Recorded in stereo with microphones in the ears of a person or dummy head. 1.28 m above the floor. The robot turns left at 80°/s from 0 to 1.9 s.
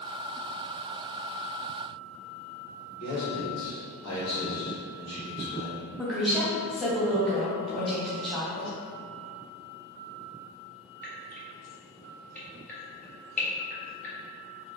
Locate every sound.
3.0 s a man speaking: 85° left, 1.7 m
6.0 s a woman speaking: centre (ahead or behind), 1.0 m
11.0 s dripping: 15° left (ahead or behind), 1.1 m